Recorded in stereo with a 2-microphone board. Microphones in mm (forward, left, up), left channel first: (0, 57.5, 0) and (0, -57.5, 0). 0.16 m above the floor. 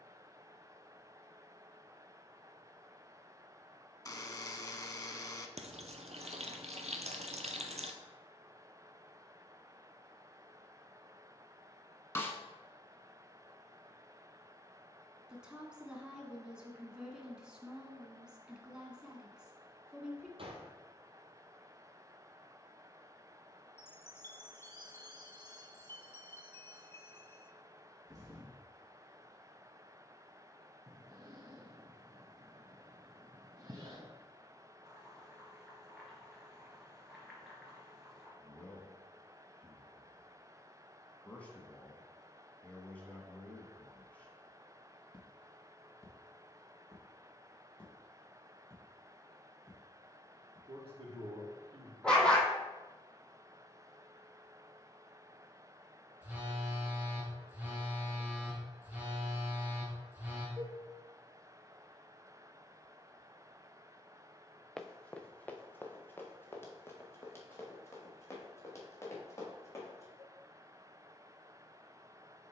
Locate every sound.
4.0 s a buzzer: 30° left (ahead or behind), 0.6 m
5.6 s frying: 80° right, 0.7 m
12.2 s a snare drum: 20° left (ahead or behind), 0.7 m
15.3 s a woman speaking: 10° right (ahead or behind), 1.4 m
20.4 s a gunshot: 55° right (ahead or behind), 1.4 m
23.8 s a chime: 25° left (ahead or behind), 0.7 m
28.0 s a thud: 30° right (ahead or behind), 2.5 m
30.9 s breathing: 35° right (ahead or behind), 1.2 m
34.9 s boiling: 5° right (ahead or behind), 2.5 m
38.4 s a man speaking: 15° left (ahead or behind), 1.0 m
45.1 s footsteps: 45° left (ahead or behind), 1.1 m; by 50.6 s 5° left (ahead or behind), 4 m
50.7 s a man speaking: 55° right (ahead or behind), 3 m
52.0 s a dog barking: 5° left (ahead or behind), 1.5 m
56.2 s a phone buzzing: 15° right (ahead or behind), 2 m
60.6 s a cowbell: 15° right (ahead or behind), 1.0 m
64.8 s running footsteps: 5° left (ahead or behind), 0.7 m; by 70.1 s 25° left (ahead or behind), 3.5 m
70.2 s a cowbell: 25° right (ahead or behind), 1.2 m